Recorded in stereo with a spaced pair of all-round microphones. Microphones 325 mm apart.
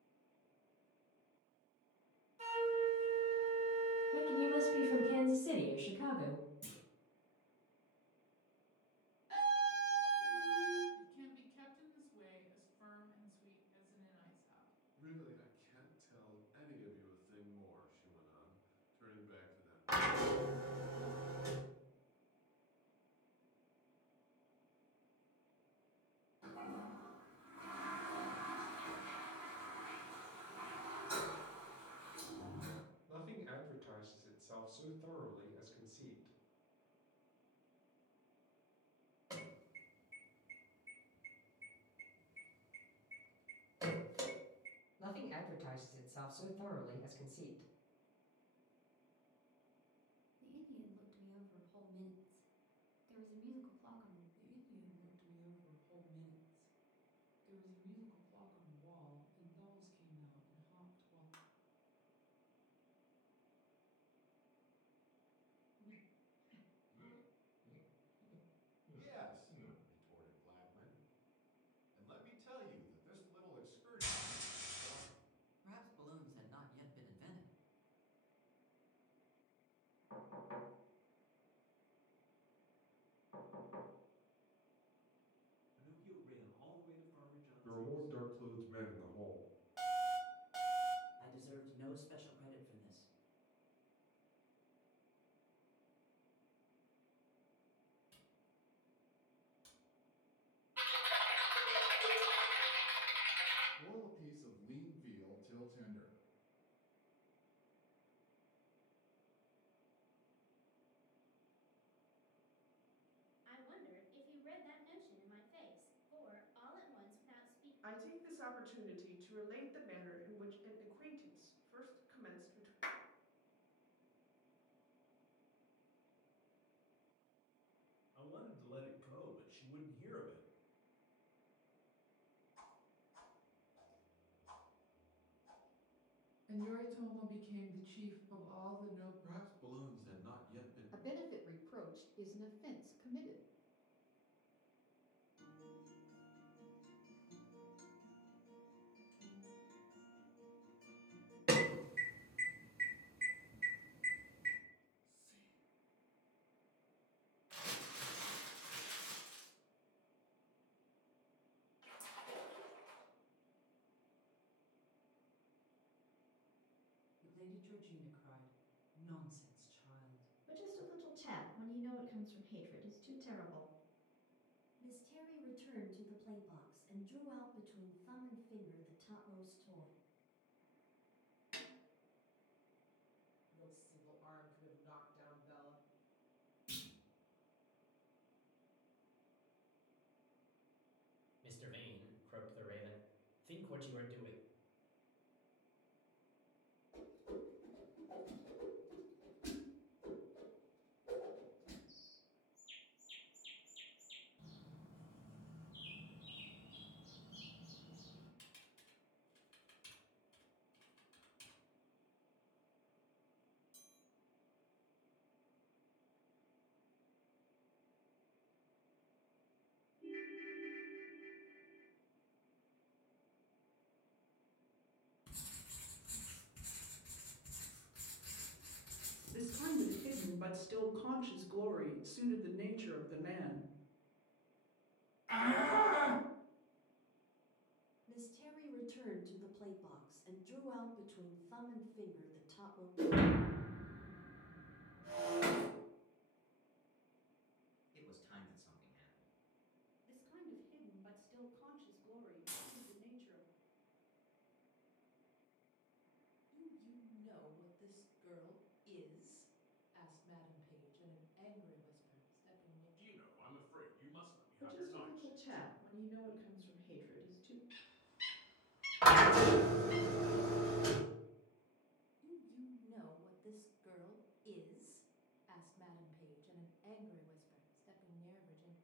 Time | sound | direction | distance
2.4 | a flute | 20° right (ahead or behind) | 0.6 m
4.1 | a woman speaking | 20° left (ahead or behind) | 1.4 m
6.6 | a clunk | 35° right (ahead or behind) | 1.1 m
9.3 | a scream | 55° right (ahead or behind) | 1.2 m
10.9 | a woman speaking | 40° left (ahead or behind) | 1.0 m
15.0 | a man speaking | 60° right (ahead or behind) | 1.0 m
19.9 | a drill | 10° right (ahead or behind) | 0.7 m
26.4 | a toilet flushing | 15° right (ahead or behind) | 0.9 m
33.1 | a man speaking | 15° right (ahead or behind) | 0.7 m
39.3 | an alarm | 10° right (ahead or behind) | 0.7 m
45.0 | a man speaking | 30° left (ahead or behind) | 1.3 m
50.4 | a woman speaking | 55° right (ahead or behind) | 0.6 m
54.4 | a woman speaking | 30° right (ahead or behind) | 0.7 m
61.3 | crushing | 60° left (ahead or behind) | 0.6 m
65.8 | a squeak | 15° left (ahead or behind) | 0.5 m
69.0 | a man speaking | 65° right (ahead or behind) | 0.8 m
74.0 | frying | 35° left (ahead or behind) | 0.8 m
75.6 | a man speaking | 60° right (ahead or behind) | 0.5 m
80.1 | knocking | 50° left (ahead or behind) | 1.0 m
85.8 | a man speaking | 85° right | 0.6 m
87.6 | a man speaking | 60° left (ahead or behind) | 1.0 m
89.8 | an alarm | centre (ahead or behind) | 0.6 m
91.2 | a man speaking | 55° left (ahead or behind) | 0.8 m
98.1 | a camera shutter | 20° right (ahead or behind) | 1.8 m
100.8 | typing on a keyboard | 5° right (ahead or behind) | 0.5 m
103.8 | a man speaking | 20° left (ahead or behind) | 1.3 m
113.5 | a woman speaking | 75° right (ahead or behind) | 0.8 m
117.8 | a woman speaking | 40° right (ahead or behind) | 0.8 m
122.8 | a clap | 35° left (ahead or behind) | 0.9 m
128.2 | a man speaking | 25° right (ahead or behind) | 1.1 m
132.6 | a whoosh | 40° left (ahead or behind) | 0.6 m
136.5 | a woman speaking | 40° right (ahead or behind) | 0.6 m
139.2 | a man speaking | 50° right (ahead or behind) | 1.0 m
140.9 | a woman speaking | 10° left (ahead or behind) | 0.5 m
145.4 | a guitar | 10° left (ahead or behind) | 1.6 m
151.5 | an alarm | 30° right (ahead or behind) | 0.5 m
154.7 | whispering | 60° right (ahead or behind) | 1.0 m
157.5 | crumpling | 50° right (ahead or behind) | 1.3 m
161.8 | a splash | 10° left (ahead or behind) | 0.8 m
167.2 | a woman speaking | 65° left (ahead or behind) | 0.9 m
170.5 | a woman speaking | 45° right (ahead or behind) | 1.3 m
174.8 | a woman speaking | 25° left (ahead or behind) | 1.3 m
181.5 | a snare drum | 25° left (ahead or behind) | 1.6 m
183.5 | a woman speaking | 55° left (ahead or behind) | 1.0 m
186.7 | a clunk | 30° left (ahead or behind) | 1.0 m
191.4 | a man speaking | 20° right (ahead or behind) | 0.7 m
196.9 | a whoosh | 10° left (ahead or behind) | 1.7 m
201.9 | a bird | 20° left (ahead or behind) | 0.6 m
204.4 | a bird | 10° right (ahead or behind) | 1.4 m
208.4 | typing on a keyboard | 70° left (ahead or behind) | 0.8 m
213.7 | a chime | 5° left (ahead or behind) | 1.0 m
220.0 | a ringtone | 5° left (ahead or behind) | 1.0 m
225.3 | writing | 50° left (ahead or behind) | 0.6 m
229.3 | a woman speaking | 30° right (ahead or behind) | 0.7 m
235.3 | a shout | 30° left (ahead or behind) | 1.3 m
238.1 | a woman speaking | 10° left (ahead or behind) | 0.5 m
243.0 | breaking glass | 40° right (ahead or behind) | 1.1 m
247.9 | a man speaking | 35° left (ahead or behind) | 1.1 m
250.1 | a woman speaking | 25° right (ahead or behind) | 0.8 m
252.5 | dishes clattering | 25° left (ahead or behind) | 1.0 m
256.5 | a woman speaking | 50° left (ahead or behind) | 0.9 m
263.0 | a man speaking | 40° left (ahead or behind) | 0.9 m
264.6 | a woman speaking | 40° left (ahead or behind) | 1.1 m
267.7 | a bird | 75° left (ahead or behind) | 0.8 m
269.0 | a drill | centre (ahead or behind) | 1.4 m
272.2 | a woman speaking | 5° left (ahead or behind) | 0.6 m